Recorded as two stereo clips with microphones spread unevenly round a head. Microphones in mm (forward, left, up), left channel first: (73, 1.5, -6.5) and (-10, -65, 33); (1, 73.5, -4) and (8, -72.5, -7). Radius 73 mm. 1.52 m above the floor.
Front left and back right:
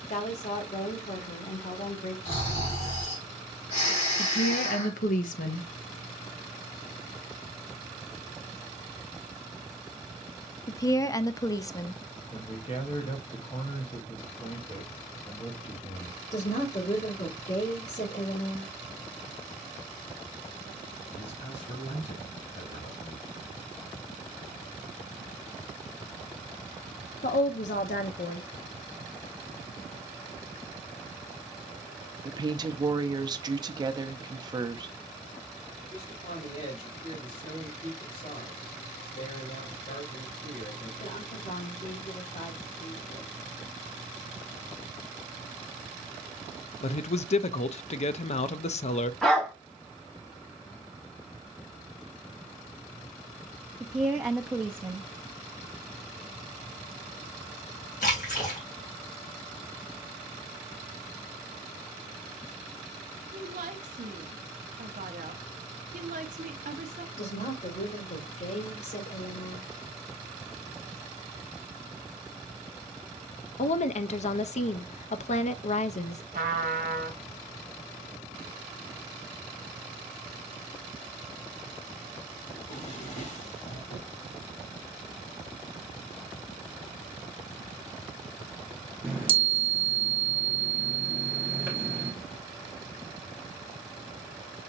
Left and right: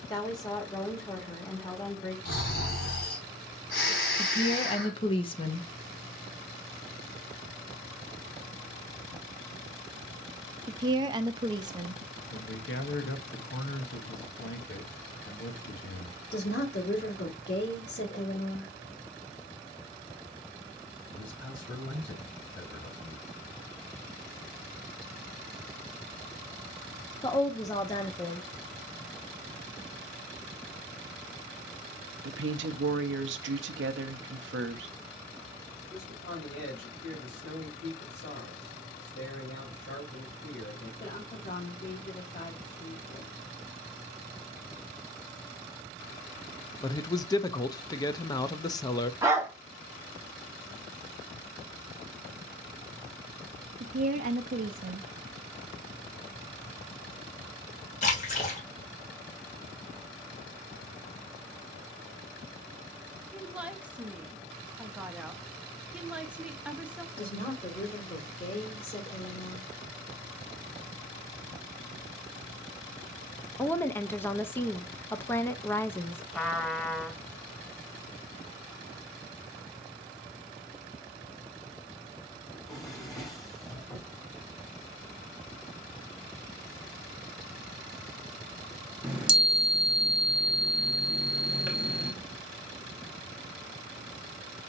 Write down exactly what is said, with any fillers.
Sally saw it rolling toward her and held on gratefully. The Peer and the Policeman. The Peer and the Policeman. When they gathered up the corners of his blanket and looked at him. Does not the river go gay? Said Elinor. It is past her Lenten, said her husband. The old was all done for. The painted warriors drew together and conferred. Just upon the edge appeared the snowy peak of Samos, staring out sharp and clear above. And Uncle John gave you the side to see it. But it was difficult to get him out of the cellar. The Peer and the Policeman. I got out. He likes me ever so. Does not the river go gay? Said Elinor. A woman enters on the scene. A planet rises.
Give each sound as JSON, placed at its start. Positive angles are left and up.
{"t": 0.1, "sound": "a woman speaking", "azimuth_deg": 30, "distance_m": 1.6}
{"t": 2.2, "sound": "snoring", "azimuth_deg": 65, "distance_m": 4.0}
{"t": 4.2, "sound": "a woman speaking", "azimuth_deg": 45, "distance_m": 0.7}
{"t": 10.7, "sound": "a woman speaking", "azimuth_deg": -25, "distance_m": 0.6}
{"t": 12.3, "sound": "a man speaking", "azimuth_deg": 100, "distance_m": 1.1}
{"t": 16.3, "sound": "a woman speaking", "azimuth_deg": 75, "distance_m": 1.9}
{"t": 21.1, "sound": "a man speaking", "azimuth_deg": 45, "distance_m": 3.0}
{"t": 27.2, "sound": "a woman speaking", "azimuth_deg": 30, "distance_m": 0.5}
{"t": 32.2, "sound": "a woman speaking", "azimuth_deg": -85, "distance_m": 0.7}
{"t": 35.9, "sound": "a man speaking", "azimuth_deg": 70, "distance_m": 3.0}
{"t": 41.0, "sound": "a woman speaking", "azimuth_deg": 50, "distance_m": 1.6}
{"t": 46.8, "sound": "a man speaking", "azimuth_deg": 25, "distance_m": 0.5}
{"t": 49.2, "sound": "a dog barking", "azimuth_deg": -120, "distance_m": 1.1}
{"t": 53.8, "sound": "a woman speaking", "azimuth_deg": -60, "distance_m": 0.6}
{"t": 58.0, "sound": "a splash", "azimuth_deg": 75, "distance_m": 1.7}
{"t": 63.3, "sound": "a woman speaking", "azimuth_deg": -170, "distance_m": 0.7}
{"t": 67.2, "sound": "a woman speaking", "azimuth_deg": 40, "distance_m": 2.5}
{"t": 73.6, "sound": "a woman speaking", "azimuth_deg": 15, "distance_m": 0.5}
{"t": 76.3, "sound": "a trumpet", "azimuth_deg": 175, "distance_m": 1.6}
{"t": 82.5, "sound": "a drawer", "azimuth_deg": 25, "distance_m": 1.9}
{"t": 89.0, "sound": "a chime", "azimuth_deg": -170, "distance_m": 1.1}